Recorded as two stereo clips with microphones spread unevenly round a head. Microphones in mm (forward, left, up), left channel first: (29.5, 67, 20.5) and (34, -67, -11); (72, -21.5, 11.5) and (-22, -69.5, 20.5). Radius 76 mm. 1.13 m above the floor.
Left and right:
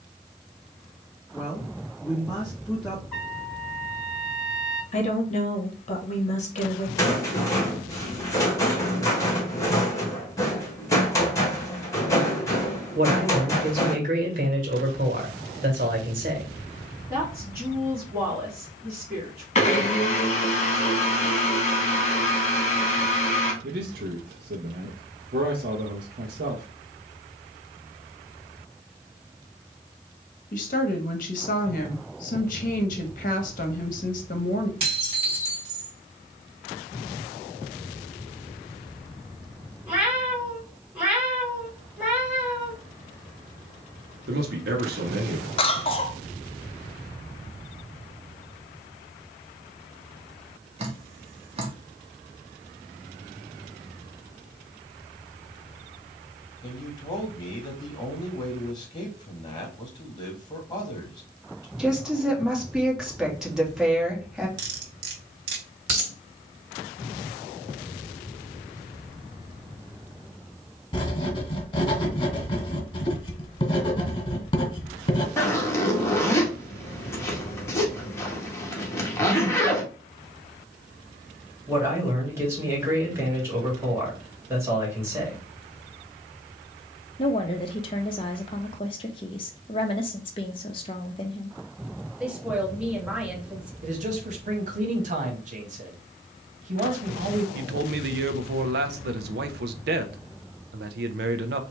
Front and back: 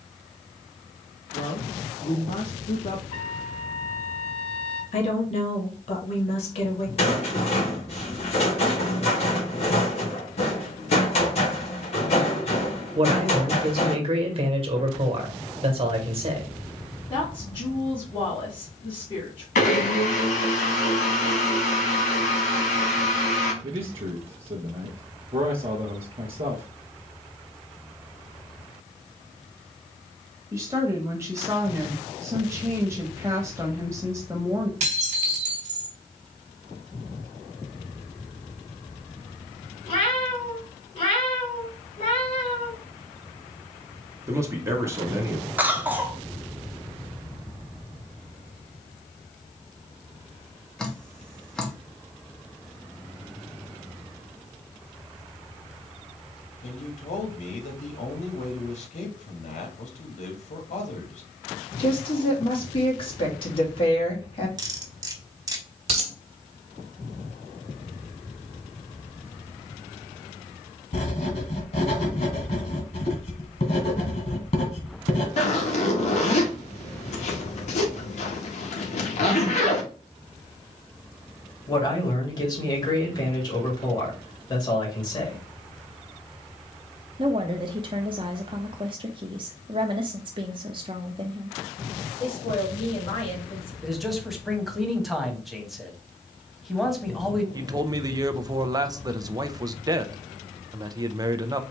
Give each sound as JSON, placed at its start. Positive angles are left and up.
{"t": 1.3, "sound": "a man speaking", "azimuth_deg": -5, "distance_m": 1.9}
{"t": 3.1, "sound": "a trumpet", "azimuth_deg": 0, "distance_m": 2.5}
{"t": 4.9, "sound": "a woman speaking", "azimuth_deg": 50, "distance_m": 1.1}
{"t": 7.0, "sound": "a rattle", "azimuth_deg": 20, "distance_m": 1.9}
{"t": 12.9, "sound": "a man speaking", "azimuth_deg": -120, "distance_m": 1.6}
{"t": 17.1, "sound": "a woman speaking", "azimuth_deg": -15, "distance_m": 2.0}
{"t": 19.6, "sound": "a blender", "azimuth_deg": 50, "distance_m": 1.3}
{"t": 23.6, "sound": "a man speaking", "azimuth_deg": -115, "distance_m": 0.9}
{"t": 30.5, "sound": "a woman speaking", "azimuth_deg": 135, "distance_m": 1.0}
{"t": 34.8, "sound": "dishes clattering", "azimuth_deg": -145, "distance_m": 1.1}
{"t": 39.9, "sound": "a cat meowing", "azimuth_deg": -5, "distance_m": 2.5}
{"t": 44.3, "sound": "a man speaking", "azimuth_deg": -90, "distance_m": 1.0}
{"t": 45.6, "sound": "a cough", "azimuth_deg": 135, "distance_m": 0.6}
{"t": 50.8, "sound": "dripping", "azimuth_deg": -55, "distance_m": 1.1}
{"t": 56.6, "sound": "a man speaking", "azimuth_deg": 30, "distance_m": 1.7}
{"t": 61.8, "sound": "a woman speaking", "azimuth_deg": -5, "distance_m": 2.0}
{"t": 64.6, "sound": "cutlery clinking", "azimuth_deg": -105, "distance_m": 1.1}
{"t": 65.9, "sound": "a dropped coin", "azimuth_deg": -135, "distance_m": 1.5}
{"t": 70.9, "sound": "writing", "azimuth_deg": 65, "distance_m": 1.4}
{"t": 75.4, "sound": "a zipper", "azimuth_deg": 20, "distance_m": 1.4}
{"t": 81.7, "sound": "a man speaking", "azimuth_deg": -20, "distance_m": 2.5}
{"t": 87.2, "sound": "a woman speaking", "azimuth_deg": 155, "distance_m": 0.7}
{"t": 92.2, "sound": "a woman speaking", "azimuth_deg": -5, "distance_m": 2.0}
{"t": 93.8, "sound": "a man speaking", "azimuth_deg": -65, "distance_m": 1.5}
{"t": 97.5, "sound": "a man speaking", "azimuth_deg": -95, "distance_m": 0.6}